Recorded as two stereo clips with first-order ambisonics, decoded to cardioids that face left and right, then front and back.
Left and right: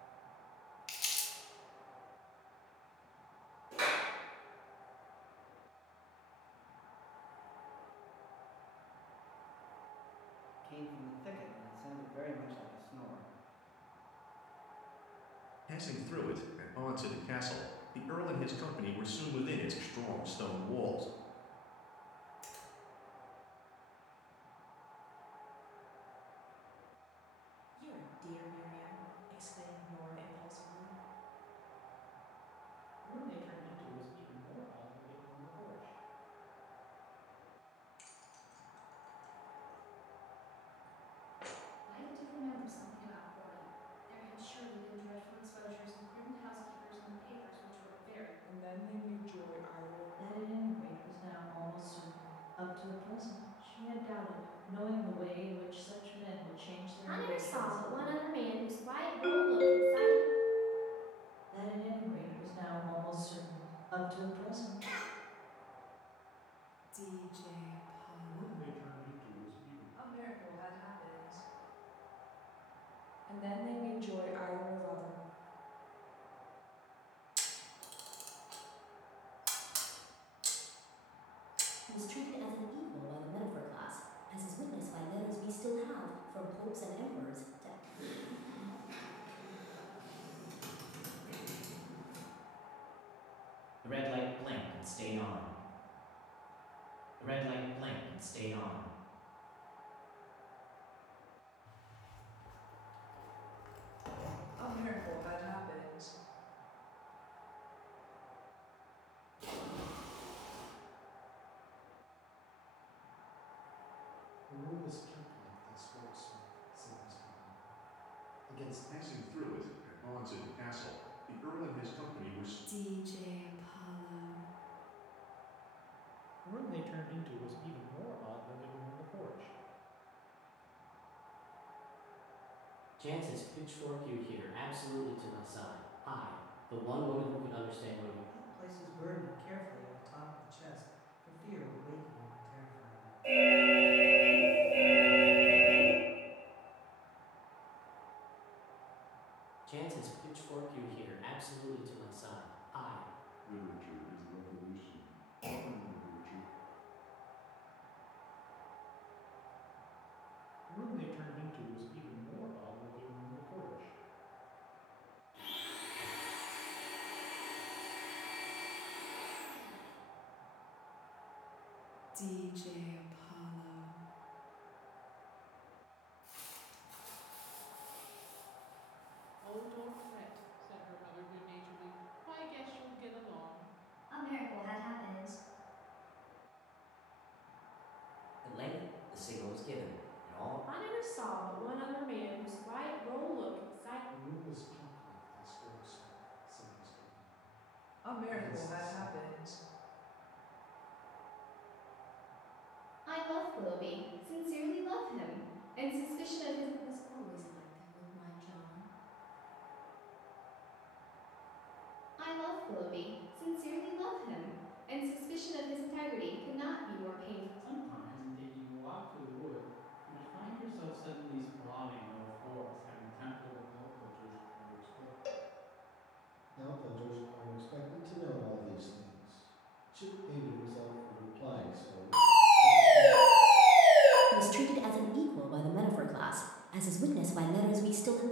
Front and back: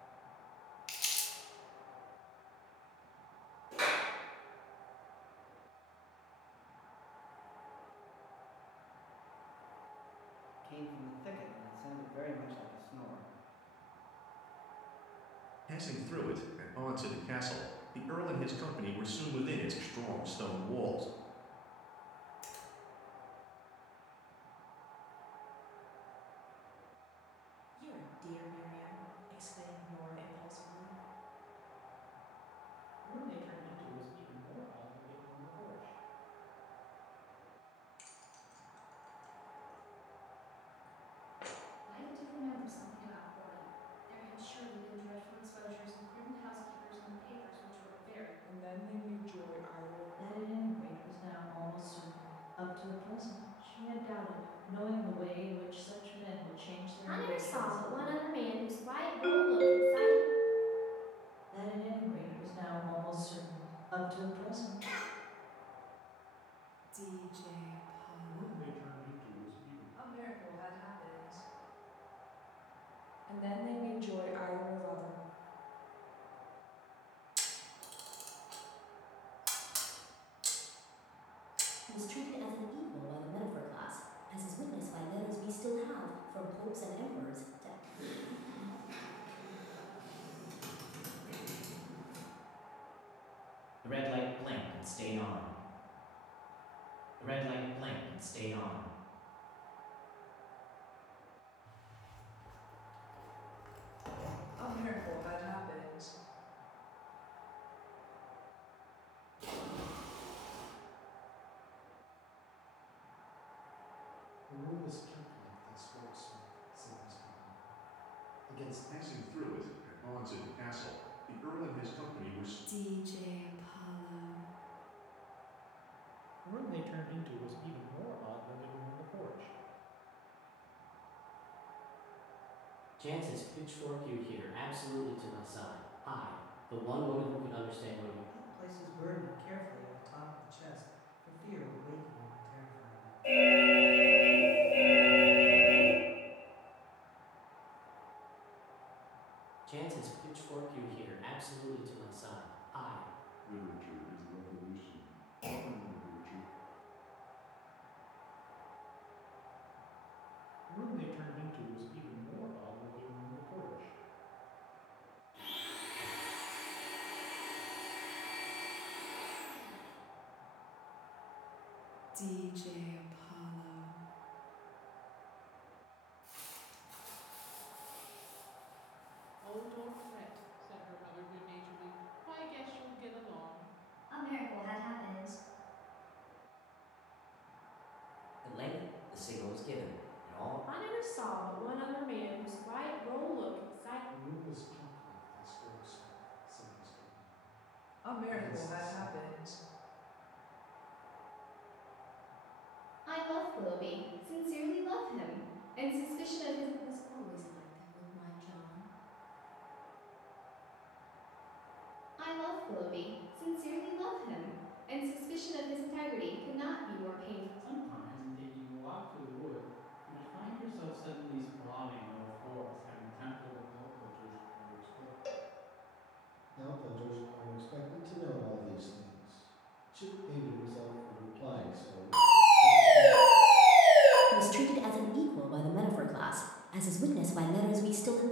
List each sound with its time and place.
0.9 s crumpling: 35° left, 0.7 m
3.7 s a clap: 100° right, 2.0 m
10.6 s a man speaking: 10° right, 0.8 m
15.7 s a man speaking: 115° left, 0.6 m
22.4 s a finger snap: 5° right, 0.8 m
27.8 s a woman speaking: 140° right, 0.7 m
33.0 s a man speaking: 105° right, 1.7 m
38.0 s keys jangling: 10° left, 0.7 m
41.9 s a woman speaking: 120° right, 1.8 m
48.5 s a woman speaking: 70° left, 0.5 m
50.2 s a woman speaking: straight ahead, 1.2 m
57.1 s a woman speaking: 70° right, 0.8 m
59.2 s a doorbell: 75° right, 0.6 m
61.5 s a woman speaking: 95° right, 1.7 m
64.8 s a cough: 35° right, 1.6 m
66.9 s a woman speaking: 130° left, 0.6 m
68.3 s a man speaking: 30° right, 1.9 m
70.0 s a woman speaking: 90° right, 1.7 m
73.3 s a woman speaking: 20° left, 1.0 m
77.4 s a camera shutter: 110° right, 0.5 m
81.9 s a woman speaking: 140° right, 0.9 m
87.8 s typing on a keyboard: 110° right, 1.0 m
93.8 s a man speaking: 45° right, 1.0 m
97.2 s a man speaking: 110° right, 1.6 m
101.7 s a zipper: 90° left, 0.7 m
104.6 s a woman speaking: 75° right, 1.0 m
109.4 s a splash: 135° right, 0.6 m
114.5 s a man speaking: 10° left, 1.2 m
118.9 s a man speaking: 130° right, 1.7 m
122.7 s a woman speaking: 5° left, 0.7 m
126.5 s a man speaking: 170° right, 0.5 m
133.0 s a man speaking: 125° right, 0.6 m
138.3 s a man speaking: 5° left, 1.1 m
143.2 s an alarm: 45° right, 1.0 m
149.7 s a man speaking: 85° left, 0.8 m
153.4 s a man speaking: 40° left, 0.6 m
155.4 s a clunk: 5° right, 0.8 m
160.7 s a man speaking: 15° right, 0.6 m
165.3 s a blender: 60° left, 0.7 m
172.1 s a woman speaking: 45° left, 0.6 m
176.2 s footsteps: 115° left, 1.0 m; by 180.4 s 65° right, 3 m
179.4 s a woman speaking: 125° right, 0.6 m
184.1 s a woman speaking: 20° right, 1.8 m
188.4 s a man speaking: 25° left, 1.1 m
190.7 s a woman speaking: 20° right, 1.1 m
194.1 s a man speaking: 25° right, 1.8 m
198.0 s a woman speaking: straight ahead, 0.7 m
203.1 s a woman speaking: 75° right, 2.0 m
206.8 s a woman speaking: 10° right, 1.6 m
212.2 s a woman speaking: 105° right, 1.2 m
217.6 s a man speaking: 80° right, 1.2 m
223.7 s a man speaking: 110° right, 1.4 m
225.2 s a cowbell: 60° left, 0.5 m
226.6 s a man speaking: 75° right, 1.4 m
232.1 s a fire alarm: 115° right, 1.9 m
234.3 s a woman speaking: 95° right, 0.5 m